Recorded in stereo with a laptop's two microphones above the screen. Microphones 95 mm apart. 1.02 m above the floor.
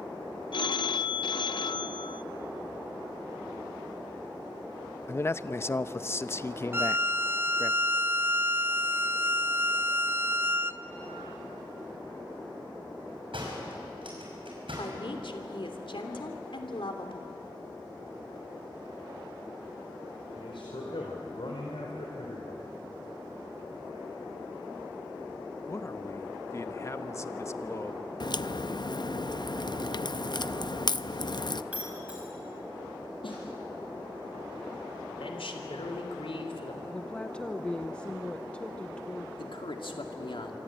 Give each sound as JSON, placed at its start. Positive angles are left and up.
{"t": 0.5, "sound": "a phone ringing", "side_deg": 60, "distance_m": 0.5}
{"t": 5.1, "sound": "a man speaking", "side_deg": 30, "distance_m": 0.7}
{"t": 6.7, "sound": "a violin", "side_deg": -25, "distance_m": 0.6}
{"t": 13.3, "sound": "a door slam", "side_deg": -75, "distance_m": 6.0}
{"t": 14.8, "sound": "a woman speaking", "side_deg": 70, "distance_m": 3.0}
{"t": 20.4, "sound": "a man speaking", "side_deg": 75, "distance_m": 4.0}
{"t": 25.7, "sound": "a man speaking", "side_deg": 35, "distance_m": 1.2}
{"t": 28.2, "sound": "a crack", "side_deg": 55, "distance_m": 0.6}
{"t": 31.7, "sound": "breaking glass", "side_deg": -15, "distance_m": 4.5}
{"t": 33.2, "sound": "a snare drum", "side_deg": 65, "distance_m": 7.0}
{"t": 35.2, "sound": "a man speaking", "side_deg": 80, "distance_m": 3.0}
{"t": 36.9, "sound": "a woman speaking", "side_deg": 10, "distance_m": 0.8}
{"t": 39.4, "sound": "a man speaking", "side_deg": 70, "distance_m": 2.0}